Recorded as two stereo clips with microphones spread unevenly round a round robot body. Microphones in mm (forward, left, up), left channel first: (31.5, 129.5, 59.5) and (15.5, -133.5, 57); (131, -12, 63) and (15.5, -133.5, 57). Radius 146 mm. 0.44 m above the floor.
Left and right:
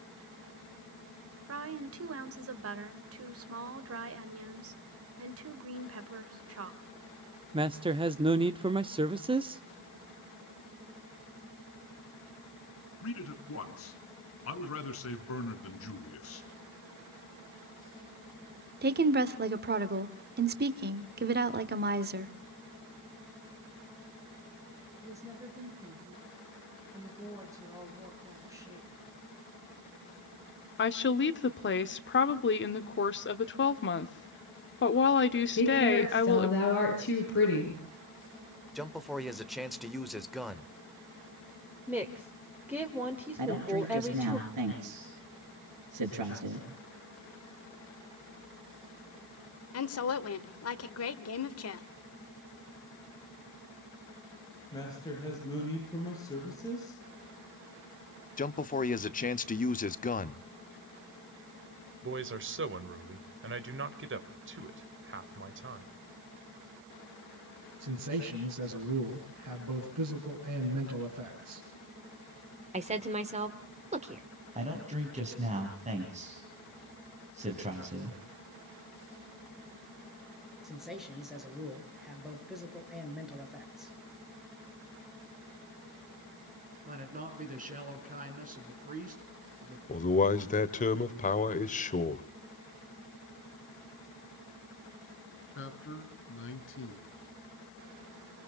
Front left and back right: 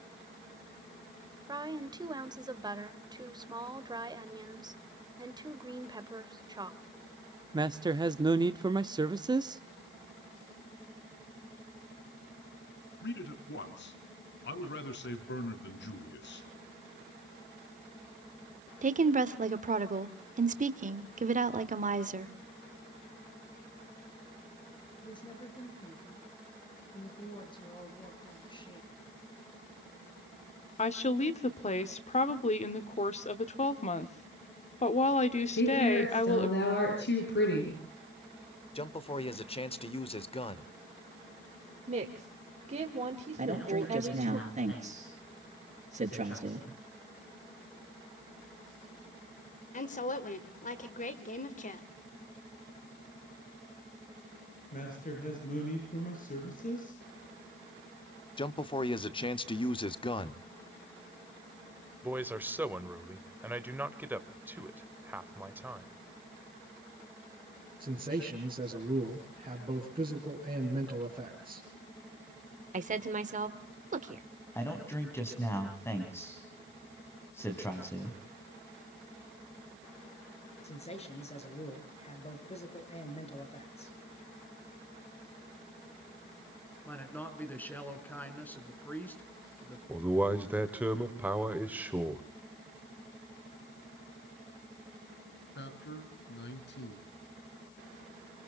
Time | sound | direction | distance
1.5 | a woman speaking | 70° right | 2.5 m
7.5 | a man speaking | 135° right | 0.8 m
13.0 | a man speaking | 50° left | 4 m
18.8 | a woman speaking | 130° right | 1.7 m
25.0 | a woman speaking | 15° right | 9 m
30.8 | a woman speaking | 75° left | 1.4 m
35.6 | a woman speaking | 40° left | 8 m
38.8 | a man speaking | 5° right | 1.8 m
41.9 | a woman speaking | 175° right | 1.9 m
43.4 | a man speaking | 85° right | 7 m
49.7 | a woman speaking | 85° left | 2 m
54.7 | a man speaking | 10° left | 8.5 m
58.4 | a man speaking | 70° left | 1.1 m
62.0 | a man speaking | 55° right | 2 m
67.8 | a man speaking | 75° right | 5.5 m
72.7 | a woman speaking | 150° right | 1.6 m
74.5 | a man speaking | 30° right | 4 m
80.6 | a man speaking | 5° right | 7 m
86.8 | a man speaking | 35° right | 6 m
89.9 | a man speaking | 145° left | 1.6 m
95.5 | a man speaking | 45° left | 5 m